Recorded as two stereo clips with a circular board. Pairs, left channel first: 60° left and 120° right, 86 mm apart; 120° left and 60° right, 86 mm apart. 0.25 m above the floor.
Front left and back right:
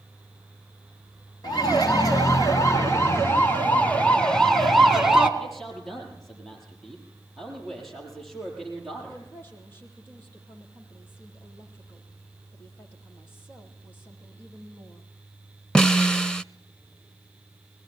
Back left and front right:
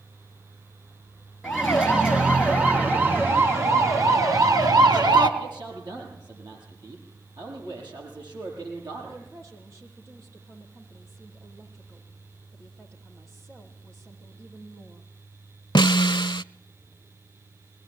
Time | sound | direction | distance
1.4 | a siren | 25° left | 4.5 m
5.4 | a man speaking | 25° right | 9 m
9.1 | a woman speaking | 5° right | 8 m
15.8 | a snare drum | 140° left | 0.6 m